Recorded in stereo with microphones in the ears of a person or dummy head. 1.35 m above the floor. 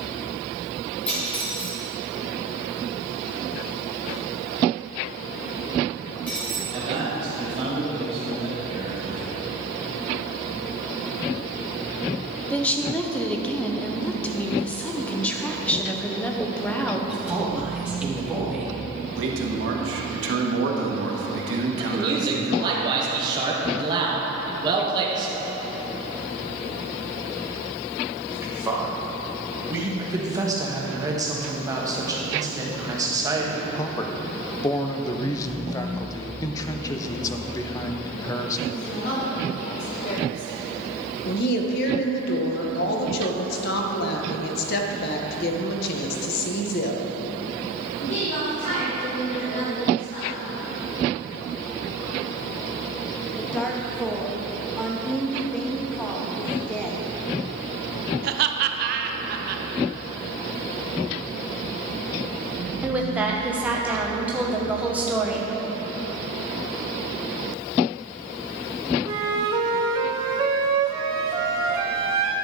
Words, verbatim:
Then she lifted it again and looked at me with a sudden contraction of her level brow. Fault lies in the boy. Late to the march, return more to the north, again counter. The music will likewise be sharp and loud, well placed. Fine. We confess to having read something about such an incident in high society. Property, born of the reasoning faculty, entrenches itself behind comparison. When he appeared in the door, all the children stopped laughing and stepped back to give him a chance to see Zip. The dark boy on whom the rain called is dead. And with that, he sat down and told them the whole story.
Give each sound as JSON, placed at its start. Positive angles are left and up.
{"t": 1.1, "sound": "cutlery clinking", "side_deg": 5, "distance_m": 3.0}
{"t": 6.7, "sound": "a man speaking", "side_deg": -30, "distance_m": 3.0}
{"t": 12.5, "sound": "a woman speaking", "side_deg": 10, "distance_m": 0.8}
{"t": 17.1, "sound": "a woman speaking", "side_deg": -10, "distance_m": 2.0}
{"t": 19.1, "sound": "a man speaking", "side_deg": -70, "distance_m": 1.4}
{"t": 21.8, "sound": "a man speaking", "side_deg": -25, "distance_m": 1.0}
{"t": 28.3, "sound": "a man speaking", "side_deg": -10, "distance_m": 1.7}
{"t": 30.0, "sound": "a woman speaking", "side_deg": -15, "distance_m": 1.2}
{"t": 33.8, "sound": "a man speaking", "side_deg": 20, "distance_m": 0.6}
{"t": 38.7, "sound": "a woman speaking", "side_deg": 60, "distance_m": 3.0}
{"t": 41.2, "sound": "a woman speaking", "side_deg": 55, "distance_m": 1.1}
{"t": 48.0, "sound": "a woman speaking", "side_deg": 60, "distance_m": 3.0}
{"t": 53.4, "sound": "a woman speaking", "side_deg": 5, "distance_m": 1.3}
{"t": 58.2, "sound": "laughter", "side_deg": -55, "distance_m": 0.8}
{"t": 62.8, "sound": "a woman speaking", "side_deg": -5, "distance_m": 0.9}
{"t": 69.0, "sound": "a flute", "side_deg": -20, "distance_m": 0.6}